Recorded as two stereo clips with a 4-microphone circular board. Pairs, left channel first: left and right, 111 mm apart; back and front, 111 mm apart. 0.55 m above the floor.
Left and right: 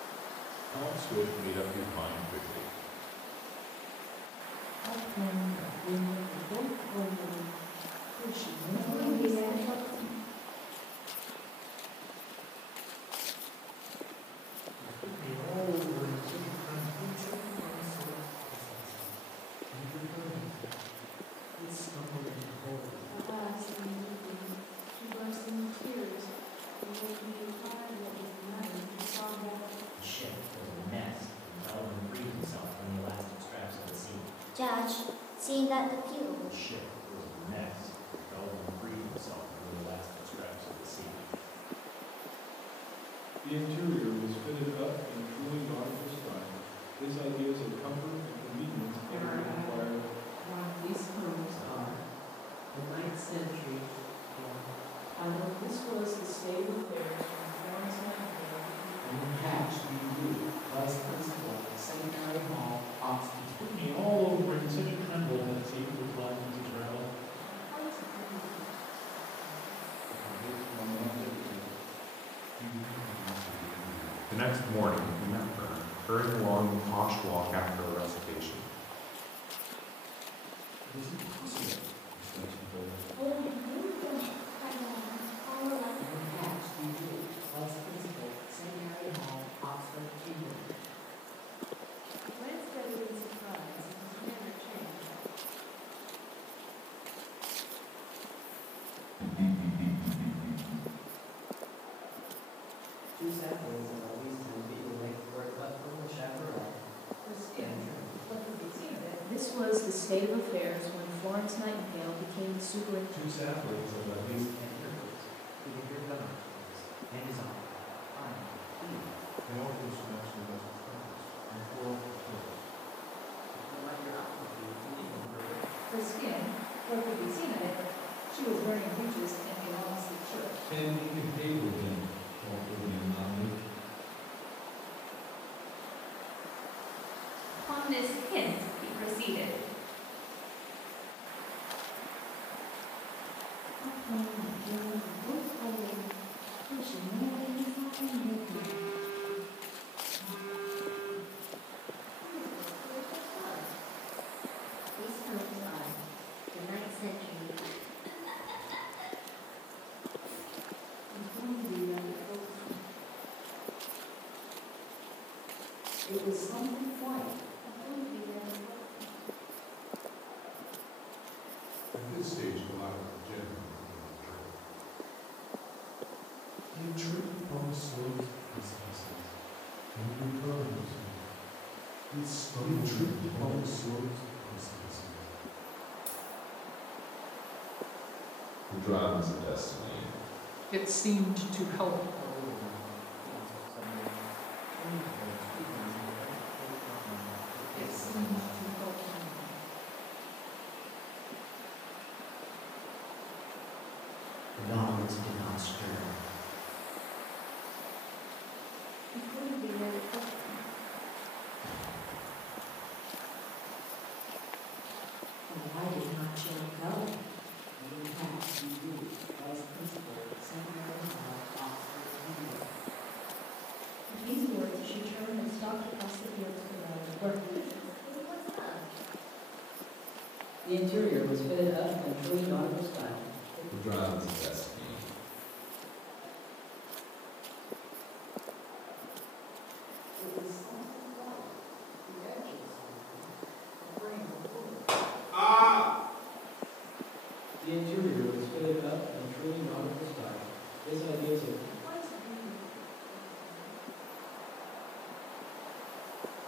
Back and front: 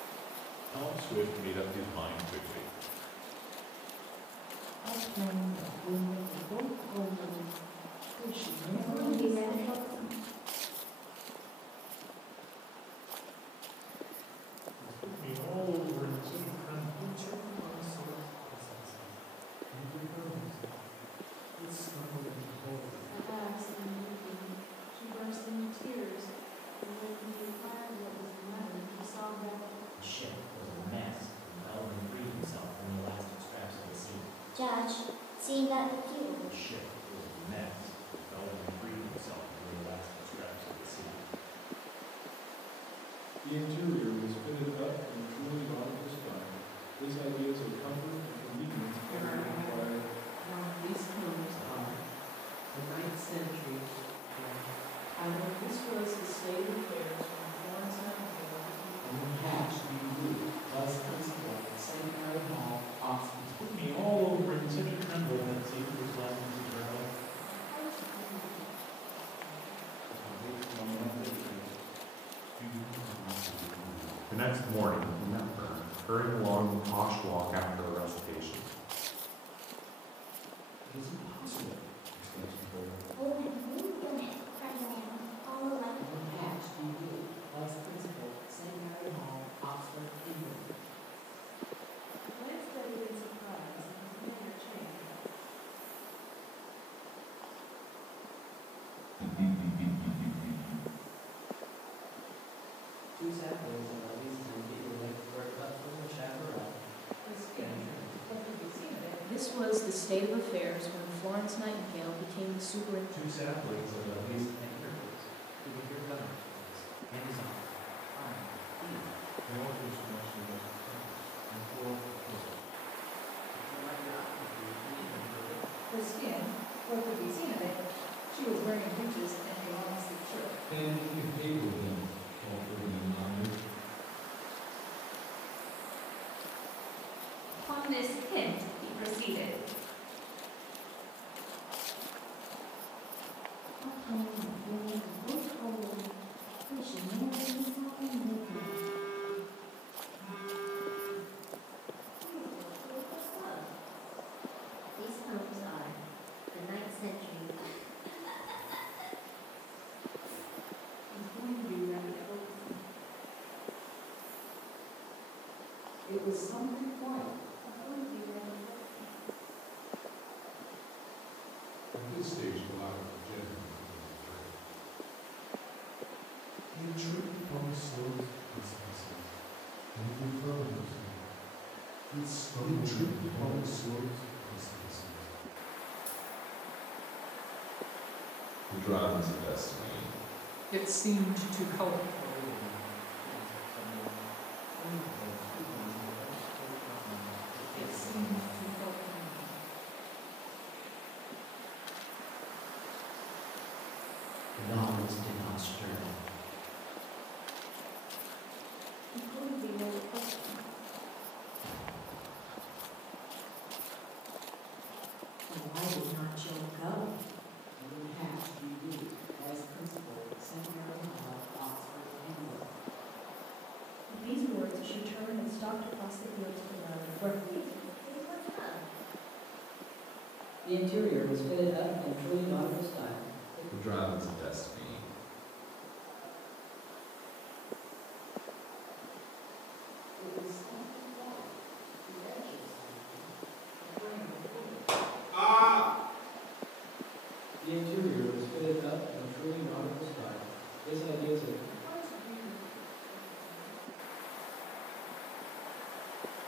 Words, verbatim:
Tom Swift made up his mind quickly. Judge, seeing that the fuel. The ship was a mess. Bellman freed himself from the elastic straps of the sea. The interior was fitted up in a truly nautical style. His ideas of comfort and convenience are required. These homes are the ninth century. And this was the state of affairs from Florence Nightingale. And the patch D V D was principal at Saint Mary Hall, Oxford. It took me all over in such a tremble that it's even reflecting to journal. The next morning, we met her, hurrying along the posh walk after a recitation. It was impossible. Oh, I really don't quite know. All the life in the patch, D V D, was principal, Saint Mary Hall, Oxford, England. Glanced at it in surprise, and his manner changed. Two saplings of at least ten feet in length were cut from the chaparral. This was the state of affairs when Florence Nightingale became the superintendent. Two saplings of at least ten feet. He could hear gunners' voice, and his arm. I, he. The orphans were actually those friends, and four children. Like your outfit, her skin, what could be seen of it, she was wearing breeches and a long-sleeved shirt. And he could cable them. Upon this hint, he proceeded. These homes are the ninth century. It was something quiet. At this stage, a lot of the gentlemen were he tripped upon the slope his muscles, and he recurred to me. He tripped upon the slope his muscles. The drums of destiny. It seemed to help. The dogs did not stir. It couldn't be very custom. And why did not Jill go? And in fact, she did, as principal, Saint Mary Hall, Oxford, England. With these words, she turned and stalked across the field to the road, where we was up. The interior was fitted up in truly nautical style. The drums of destiny. Ah! The interior was fitted up in truly nautical style. His ideas of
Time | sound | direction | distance
0.7 | a man speaking | 115° left | 0.6 m
4.8 | a woman speaking | 70° left | 0.7 m
8.7 | a woman speaking | 135° left | 1.7 m
14.8 | a man speaking | 60° right | 1.3 m
17.0 | a man speaking | 25° right | 0.9 m
23.1 | a woman speaking | 135° left | 1.4 m
30.0 | a man speaking | 35° right | 1.4 m
34.5 | a woman speaking | 5° right | 0.8 m
36.5 | a man speaking | 55° right | 0.9 m
43.4 | a man speaking | 165° right | 0.8 m
49.1 | a woman speaking | 130° right | 1.4 m
50.8 | a woman speaking | 75° right | 1.9 m
55.5 | a woman speaking | 145° left | 1.7 m
59.0 | a woman speaking | 30° right | 1.3 m
63.4 | a man speaking | 95° right | 1.5 m
67.5 | a woman speaking | 170° left | 1.8 m
70.1 | a man speaking | 80° right | 1.4 m
72.6 | a man speaking | 130° left | 1.6 m
74.3 | a man speaking | 5° left | 0.7 m
80.9 | a man speaking | 70° right | 1.2 m
83.2 | a woman speaking | 115° right | 1.5 m
86.0 | a woman speaking | 20° right | 0.8 m
92.2 | a woman speaking | 155° right | 0.8 m
99.2 | laughter | 50° right | 1.3 m
103.2 | a man speaking | 125° right | 1.5 m
107.2 | a woman speaking | 170° right | 2 m
109.2 | a woman speaking | 90° right | 0.6 m
113.1 | a man speaking | 120° left | 1.9 m
114.6 | a man speaking | 70° right | 0.6 m
119.5 | a man speaking | 45° right | 1.7 m
123.7 | a man speaking | 60° left | 0.9 m
125.9 | a woman speaking | 145° left | 1.0 m
130.7 | a man speaking | 175° right | 1.8 m
137.5 | a woman speaking | 155° right | 1.0 m
143.8 | a woman speaking | 170° left | 1.2 m
148.4 | a phone buzzing | 110° right | 1.0 m
152.2 | a woman speaking | 35° right | 1.6 m
155.0 | a woman speaking | 140° right | 1.3 m
157.6 | a giggle | 120° right | 1.4 m
161.1 | a woman speaking | 105° right | 0.9 m
166.1 | a woman speaking | 175° right | 1.8 m
167.6 | a woman speaking | 60° right | 2.0 m
171.9 | a man speaking | 155° left | 1.8 m
176.7 | a man speaking | straight behind | 1.9 m
182.6 | a man speaking | 140° left | 1.3 m
186.1 | a dropped coin | 105° right | 1.1 m
188.7 | a man speaking | 120° left | 1.3 m
190.7 | a woman speaking | 160° left | 0.6 m
192.2 | a man speaking | 50° right | 1.5 m
197.8 | a woman speaking | 140° left | 2 m
204.6 | a man speaking | 150° left | 1.6 m
209.1 | a woman speaking | 40° right | 0.8 m
211.6 | an explosion | 135° left | 1.5 m
215.5 | a woman speaking | 115° right | 1.2 m
217.8 | a woman speaking | 160° left | 2.0 m
224.1 | a woman speaking | 90° right | 1.7 m
227.4 | a woman speaking | 115° left | 1.1 m
230.7 | a man speaking | 40° right | 1.3 m
233.7 | a man speaking | 110° left | 1.5 m
240.2 | a woman speaking | 40° right | 1.1 m
244.9 | a scream | 165° left | 1.8 m
247.6 | a man speaking | 155° left | 1.5 m
251.6 | a woman speaking | 30° right | 1.5 m